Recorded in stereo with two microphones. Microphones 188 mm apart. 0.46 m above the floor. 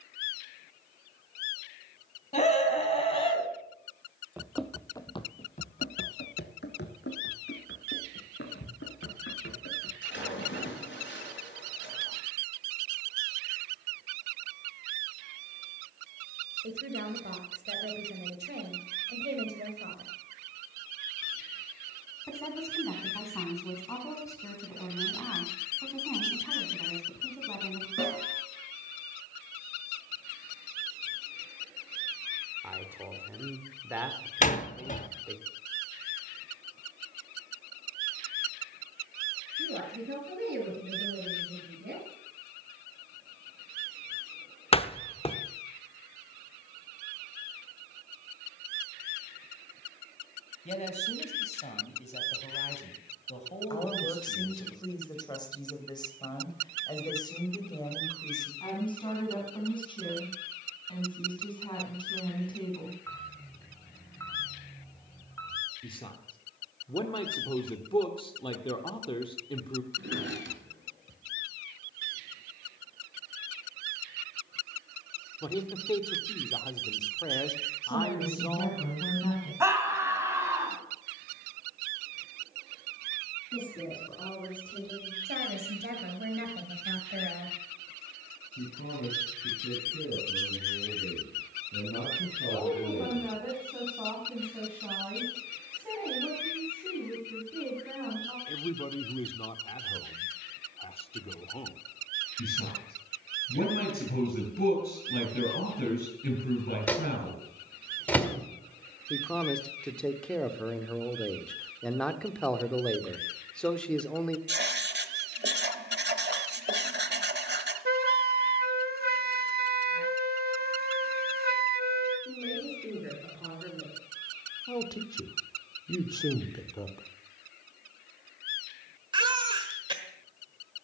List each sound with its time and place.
2.3 s a scream: 40° left (ahead or behind), 4 m; by 3.5 s 30° left (ahead or behind), 4 m
4.4 s running footsteps: 10° right (ahead or behind), 0.8 m; by 9.9 s 85° left, 3.5 m
10.0 s a splash: 80° left, 4.5 m
16.6 s a woman speaking: 65° right (ahead or behind), 1.9 m
22.3 s a woman speaking: 15° left (ahead or behind), 3.5 m
28.0 s a snare drum: 20° left (ahead or behind), 4.5 m
32.6 s a man speaking: 10° right (ahead or behind), 1.4 m
34.4 s a door slam: 45° left (ahead or behind), 0.7 m
39.6 s a woman speaking: 60° right (ahead or behind), 7 m
44.7 s a door slam: 30° left (ahead or behind), 0.6 m
50.6 s a man speaking: 40° left (ahead or behind), 2.5 m
53.7 s a woman speaking: 20° left (ahead or behind), 2.5 m
58.6 s a woman speaking: 25° left (ahead or behind), 4.5 m
63.1 s a camera shutter: 15° left (ahead or behind), 7 m
65.8 s a man speaking: 25° left (ahead or behind), 1.2 m
69.9 s a drawer: 85° right, 2 m
75.4 s a man speaking: 20° left (ahead or behind), 1.0 m
77.8 s a woman speaking: 30° left (ahead or behind), 3.5 m
79.6 s a scream: 15° right (ahead or behind), 3 m
83.5 s a woman speaking: 25° left (ahead or behind), 5.5 m
85.2 s a woman speaking: 60° right (ahead or behind), 3 m
88.6 s a man speaking: 75° left (ahead or behind), 3 m
92.5 s a woman speaking: 10° right (ahead or behind), 4.5 m
98.5 s a man speaking: 30° left (ahead or behind), 0.8 m
102.4 s a man speaking: 55° left (ahead or behind), 5 m
106.9 s a microwave: 10° left (ahead or behind), 1.5 m
109.1 s a man speaking: 5° left (ahead or behind), 0.8 m
114.5 s writing: 65° right (ahead or behind), 0.9 m
117.8 s a flute: 55° right (ahead or behind), 0.5 m
122.2 s a woman speaking: 15° right (ahead or behind), 6.5 m
124.7 s a man speaking: 20° left (ahead or behind), 0.9 m
129.1 s a baby crying: 25° right (ahead or behind), 1.3 m